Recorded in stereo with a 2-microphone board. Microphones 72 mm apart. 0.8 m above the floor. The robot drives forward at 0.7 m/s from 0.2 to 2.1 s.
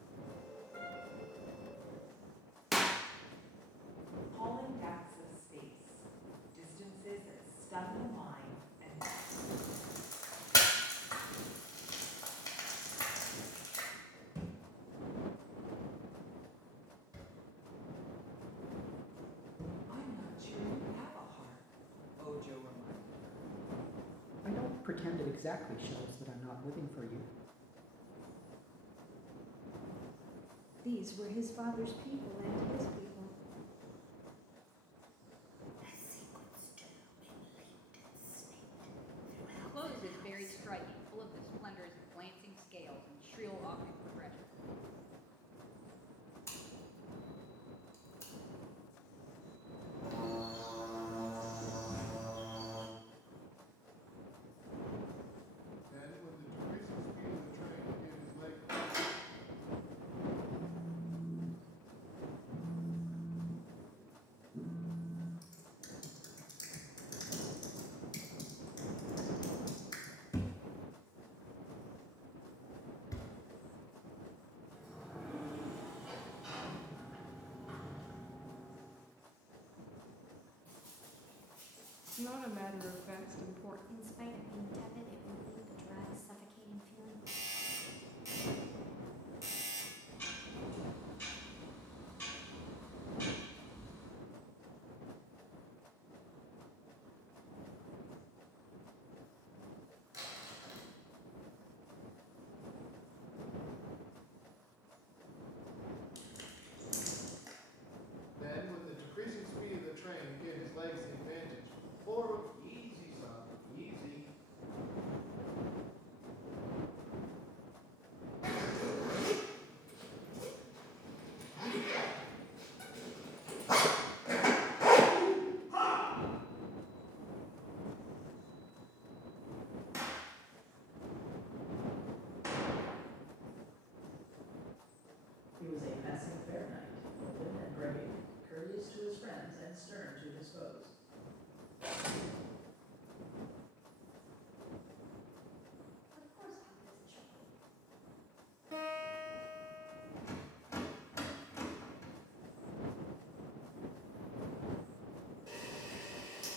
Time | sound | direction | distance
0.7 | a trumpet | 35° left (ahead or behind) | 2 m
2.7 | a gunshot | 5° right (ahead or behind) | 0.5 m
4.3 | a woman speaking | 55° right (ahead or behind) | 2.5 m
9.0 | frying | 60° left (ahead or behind) | 1.3 m
14.3 | a thud | 65° right (ahead or behind) | 1.7 m
19.9 | a woman speaking | 50° right (ahead or behind) | 1.4 m
24.4 | a man speaking | 25° left (ahead or behind) | 0.7 m
30.8 | a woman speaking | 45° right (ahead or behind) | 0.9 m
35.8 | whispering | 20° right (ahead or behind) | 0.8 m
39.5 | a woman speaking | 20° left (ahead or behind) | 0.7 m
46.5 | scissors | 40° left (ahead or behind) | 1.2 m
50.0 | a bird | 55° right (ahead or behind) | 1.1 m
51.9 | an explosion | 60° right (ahead or behind) | 2 m
55.9 | a man speaking | 45° left (ahead or behind) | 1.1 m
58.7 | a door slam | 65° right (ahead or behind) | 3 m
60.5 | a phone buzzing | 55° right (ahead or behind) | 4 m
65.4 | typing on a keyboard | 75° left (ahead or behind) | 0.9 m
70.3 | a thud | 55° left (ahead or behind) | 1.2 m
74.7 | a sliding door | 5° right (ahead or behind) | 1.6 m
80.7 | running footsteps | 20° left (ahead or behind) | 3.5 m
82.2 | a woman speaking | 15° right (ahead or behind) | 0.7 m
83.9 | a woman speaking | centre (ahead or behind) | 1.1 m
87.3 | a doorbell | 50° right (ahead or behind) | 1.2 m
90.1 | ticking | 30° left (ahead or behind) | 3.5 m
100.1 | crumpling | 60° right (ahead or behind) | 2.0 m
106.2 | crushing | 65° right (ahead or behind) | 1.5 m
108.4 | a man speaking | 60° left (ahead or behind) | 1.7 m
112.5 | a man speaking | 65° right (ahead or behind) | 3 m
118.4 | a zipper | 55° left (ahead or behind) | 2.5 m
125.1 | a shout | 55° left (ahead or behind) | 0.8 m
129.9 | a gunshot | 45° right (ahead or behind) | 0.7 m
135.6 | a man speaking | 75° right (ahead or behind) | 2.5 m
141.8 | cutlery clinking | 20° right (ahead or behind) | 0.6 m
146.2 | a woman speaking | 85° right | 4 m
148.7 | a guitar | 65° right (ahead or behind) | 2 m
150.2 | a rattle | 45° left (ahead or behind) | 0.9 m
155.5 | a camera shutter | 80° right | 3.5 m